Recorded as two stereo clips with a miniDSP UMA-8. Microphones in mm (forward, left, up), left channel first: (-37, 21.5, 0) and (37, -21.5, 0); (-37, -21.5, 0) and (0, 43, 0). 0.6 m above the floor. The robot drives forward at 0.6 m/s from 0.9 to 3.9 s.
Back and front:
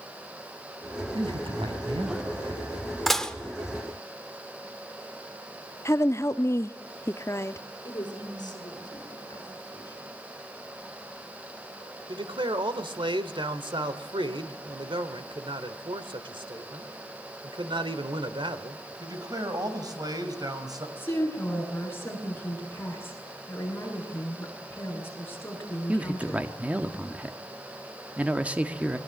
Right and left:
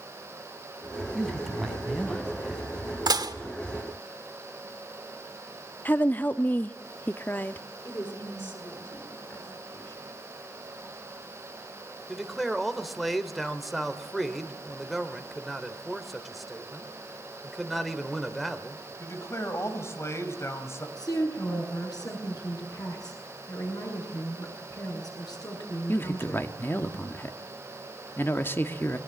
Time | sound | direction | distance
1.1 | a man speaking | 25° right | 4 m
3.1 | dishes clattering | 60° left | 1.1 m
5.8 | a woman speaking | 170° right | 0.8 m
7.8 | a woman speaking | 170° right | 6.5 m
12.1 | a man speaking | 30° right | 1.7 m
19.0 | a man speaking | 70° right | 3.5 m
21.0 | a woman speaking | 145° right | 7.5 m
25.9 | a man speaking | 95° right | 1.3 m